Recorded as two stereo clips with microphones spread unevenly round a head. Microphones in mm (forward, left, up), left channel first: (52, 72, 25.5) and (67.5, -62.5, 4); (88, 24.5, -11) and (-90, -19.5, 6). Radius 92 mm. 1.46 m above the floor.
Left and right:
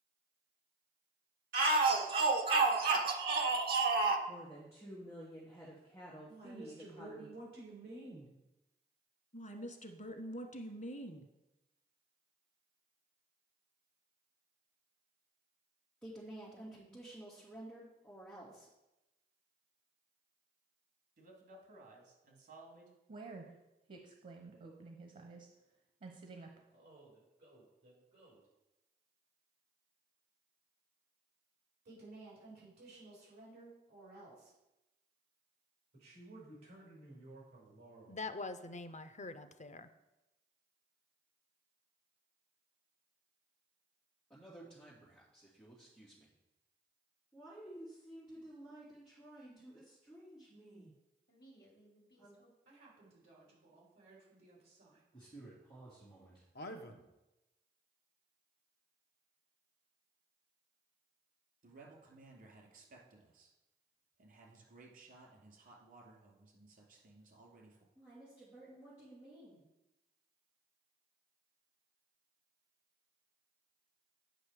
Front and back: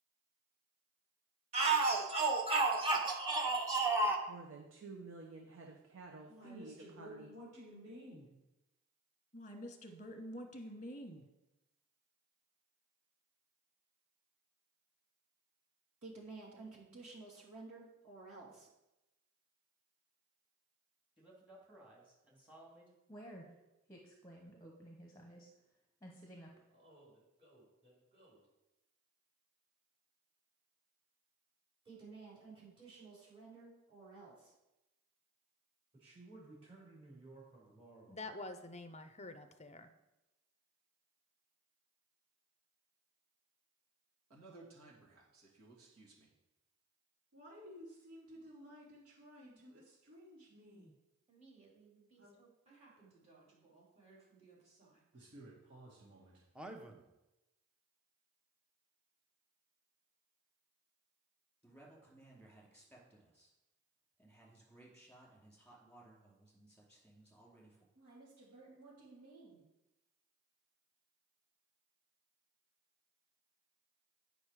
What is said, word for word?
Ow! Oh, ow! Oh, oh, More than two million head of cattle Why, feed Mister Burton, hardy. what do you mean? Why, Mister Burton, what do you mean? They demand unconditional surrender or else. She lifted up her eyes and solemnly declared, Where? He exclaimed, opening his eyes and sitting up. Oh, the goat, the goat. They demand unconditional surrender or else. But she would return to New York on the morrow. That was the name I heard up there. Another time, perhaps, if you'll excuse me. Why do you seem to delight in trying to estrange me? Immediately, the beast will... I happened to dodge a ball fired from the other side. The spirit paused a moment. Ivan! The rebel commander had expected us, and had his grape shot and his hot water hose and such things all ready for. Why, Mister Burton, what do you mean?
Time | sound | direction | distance
1.5 | a shout | 110° right | 2.5 m
4.3 | a woman speaking | 175° left | 1.0 m
6.3 | a woman speaking | 115° right | 5 m
9.3 | a woman speaking | 65° left | 1.1 m
16.0 | a woman speaking | straight behind | 2.5 m
21.2 | a man speaking | 85° right | 2.5 m
23.1 | a woman speaking | 60° right | 1.0 m
26.7 | a man speaking | 110° right | 4.5 m
31.9 | a woman speaking | 100° right | 4.5 m
35.9 | a man speaking | 105° right | 5 m
38.1 | a woman speaking | 60° left | 0.6 m
44.3 | a man speaking | straight behind | 2.5 m
47.3 | a woman speaking | 175° right | 4 m
51.3 | a woman speaking | 135° left | 1.8 m
52.6 | a woman speaking | 105° right | 3.5 m
55.1 | a man speaking | 165° left | 2 m
56.5 | a man speaking | 110° left | 0.8 m
61.6 | a man speaking | 70° right | 2.5 m
68.0 | a woman speaking | 165° right | 3 m